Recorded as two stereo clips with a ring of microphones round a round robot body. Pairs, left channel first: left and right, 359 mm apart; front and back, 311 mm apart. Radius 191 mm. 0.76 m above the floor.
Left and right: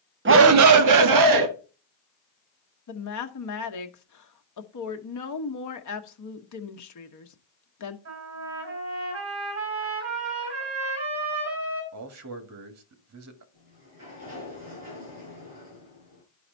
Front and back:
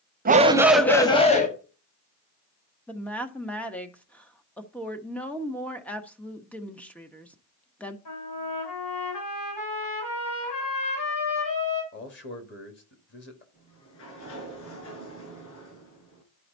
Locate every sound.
0.2 s a shout: 130° right, 0.9 m; by 1.5 s 65° right, 1.5 m
2.9 s a woman speaking: 85° left, 1.3 m
8.1 s a trumpet: 35° right, 4 m
11.9 s a man speaking: 50° right, 1.8 m
13.5 s a sliding door: 45° right, 7 m